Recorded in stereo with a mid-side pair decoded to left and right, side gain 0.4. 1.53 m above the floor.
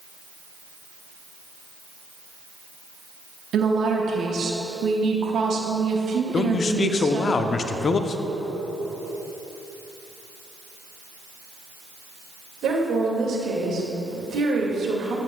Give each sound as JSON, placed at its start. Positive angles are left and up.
{"t": 3.5, "sound": "a woman speaking", "azimuth_deg": -65, "distance_m": 1.0}
{"t": 6.3, "sound": "a man speaking", "azimuth_deg": 50, "distance_m": 0.6}
{"t": 12.6, "sound": "a woman speaking", "azimuth_deg": -70, "distance_m": 2.0}